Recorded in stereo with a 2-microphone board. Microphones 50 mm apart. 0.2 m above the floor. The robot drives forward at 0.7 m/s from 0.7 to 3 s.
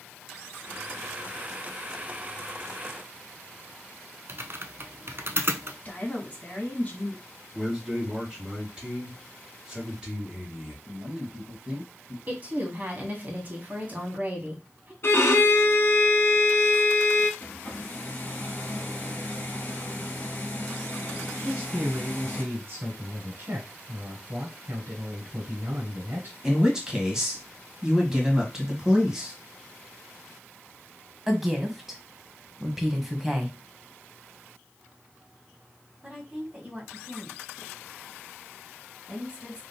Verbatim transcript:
Diva was very ingenious. Wednesday, March nineteenth, seventeen eighty. Young people think. It too had an affinity for its own gravy. This theory received something of a check. Uh, Flock counted only twenty-nine the next. In which case, you would give him up to the police. A gift? Repeated Fouquet. But I think that you ought to think. Then Smith's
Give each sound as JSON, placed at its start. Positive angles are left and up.
{"t": 4.3, "sound": "typing on a keyboard", "side_deg": -55, "distance_m": 0.5}
{"t": 5.8, "sound": "a woman speaking", "side_deg": 30, "distance_m": 2.0}
{"t": 7.5, "sound": "a man speaking", "side_deg": -10, "distance_m": 3.5}
{"t": 10.8, "sound": "a man speaking", "side_deg": -25, "distance_m": 1.7}
{"t": 12.3, "sound": "a woman speaking", "side_deg": -35, "distance_m": 1.3}
{"t": 15.0, "sound": "a violin", "side_deg": 55, "distance_m": 0.8}
{"t": 17.4, "sound": "a hair dryer", "side_deg": 35, "distance_m": 1.5}
{"t": 21.4, "sound": "a man speaking", "side_deg": -45, "distance_m": 1.6}
{"t": 26.4, "sound": "a man speaking", "side_deg": -15, "distance_m": 1.4}
{"t": 31.3, "sound": "a woman speaking", "side_deg": -10, "distance_m": 1.0}
{"t": 36.0, "sound": "a woman speaking", "side_deg": -20, "distance_m": 1.5}